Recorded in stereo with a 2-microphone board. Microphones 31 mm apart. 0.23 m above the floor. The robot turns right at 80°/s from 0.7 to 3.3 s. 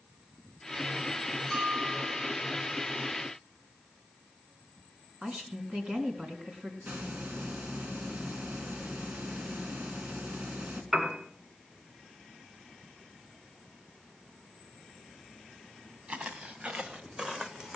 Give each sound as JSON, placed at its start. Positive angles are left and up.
{"t": 1.5, "sound": "a bell", "azimuth_deg": 170, "distance_m": 8.0}
{"t": 5.2, "sound": "a woman speaking", "side_deg": -35, "distance_m": 2.0}
{"t": 6.8, "sound": "a hiss", "side_deg": -60, "distance_m": 2.0}
{"t": 10.9, "sound": "a piano", "side_deg": -20, "distance_m": 2.5}
{"t": 16.1, "sound": "footsteps", "side_deg": -45, "distance_m": 1.6}